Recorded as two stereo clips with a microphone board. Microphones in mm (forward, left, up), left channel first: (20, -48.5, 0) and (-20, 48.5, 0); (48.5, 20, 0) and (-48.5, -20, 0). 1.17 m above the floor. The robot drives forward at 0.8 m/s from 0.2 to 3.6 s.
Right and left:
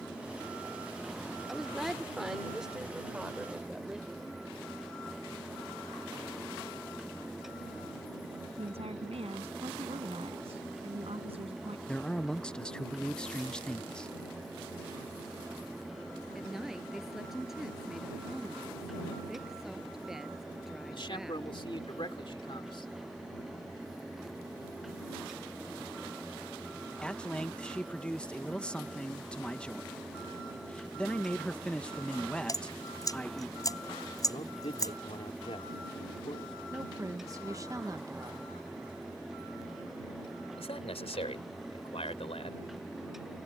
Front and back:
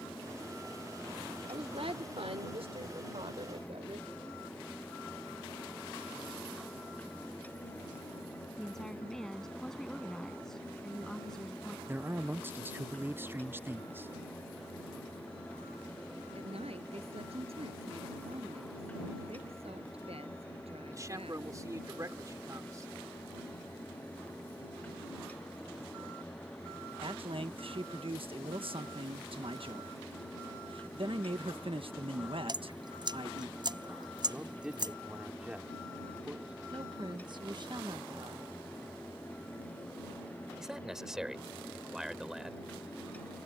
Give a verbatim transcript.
I was glad to find that Mister Ricardo had got rid of it. There are amongst us who believe strange things. At night, they slept in tents made of ornaments on big soft beds of dry The chaperone will see you directly she comes. At length, she produced a little something to my joy. Then I made her finish the minuet, that is, Love did take one out of breath. No, Prince, you shall not die. Is that necessary? Inquired the lad.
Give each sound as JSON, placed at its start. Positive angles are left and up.
{"t": 1.5, "sound": "a woman speaking", "azimuth_deg": -160}
{"t": 8.6, "sound": "a woman speaking", "azimuth_deg": 105}
{"t": 11.9, "sound": "a man speaking", "azimuth_deg": -140}
{"t": 16.4, "sound": "a woman speaking", "azimuth_deg": -160}
{"t": 20.9, "sound": "a man speaking", "azimuth_deg": -100}
{"t": 27.0, "sound": "a man speaking", "azimuth_deg": -145}
{"t": 32.5, "sound": "dripping", "azimuth_deg": -120}
{"t": 34.3, "sound": "a man speaking", "azimuth_deg": -80}
{"t": 36.7, "sound": "a woman speaking", "azimuth_deg": 165}
{"t": 40.6, "sound": "a man speaking", "azimuth_deg": -75}